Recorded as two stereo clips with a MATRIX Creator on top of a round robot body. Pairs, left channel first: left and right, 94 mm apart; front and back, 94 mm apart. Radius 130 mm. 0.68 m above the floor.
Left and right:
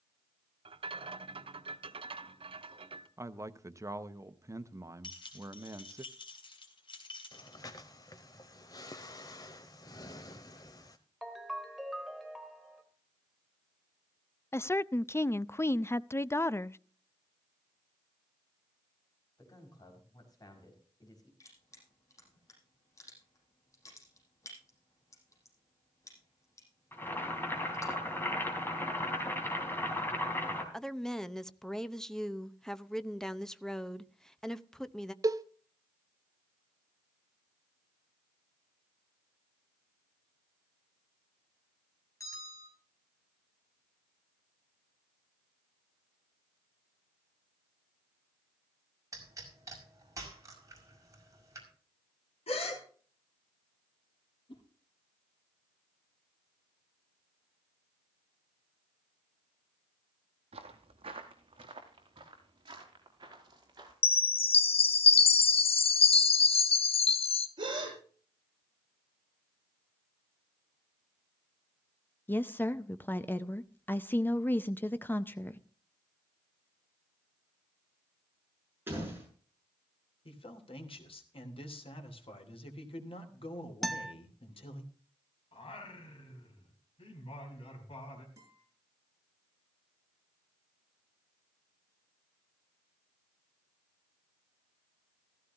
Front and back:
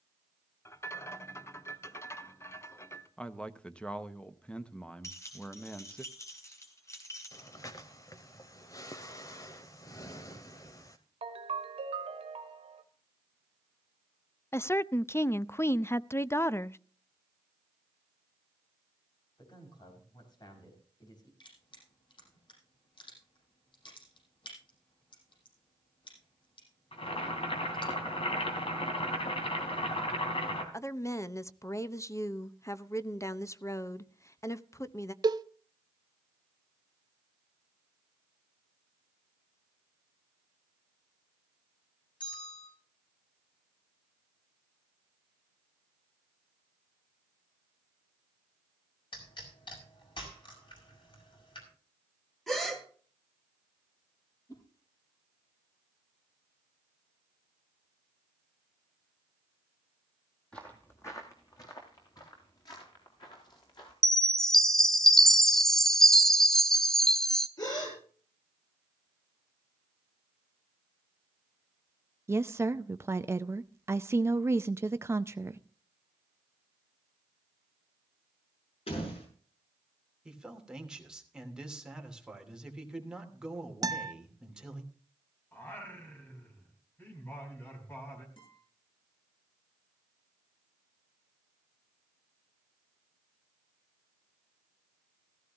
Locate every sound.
0.7 s a rattle: 65° right, 0.8 m
3.2 s a man speaking: 70° right, 1.1 m
5.0 s keys jangling: 60° left, 3.5 m
7.3 s breathing: 50° left, 0.5 m
11.2 s a ringtone: straight behind, 1.4 m
14.5 s a woman speaking: 45° left, 0.6 m
19.4 s a man speaking: 45° left, 5 m
21.4 s crushing: 35° left, 7.5 m
26.9 s boiling: 20° left, 3.5 m
30.7 s a woman speaking: 10° left, 0.9 m
35.2 s a cowbell: 140° right, 0.7 m
42.2 s a bell: 35° left, 6.5 m
49.1 s a pop: 35° right, 5.5 m
52.5 s a gasp: 85° left, 4 m
54.5 s a whoosh: 55° left, 6 m
60.5 s footsteps: 80° right, 1.3 m; by 63.9 s 45° right, 6 m
64.0 s a chime: 85° left, 1.1 m
67.6 s a gasp: 50° right, 6.5 m
72.3 s a woman speaking: 140° left, 0.7 m
78.9 s a door slam: 25° right, 7 m
80.2 s a man speaking: 95° left, 3 m
83.8 s a guitar: straight behind, 1.1 m
85.5 s singing: 65° left, 4 m
88.4 s a guitar: 35° right, 8.5 m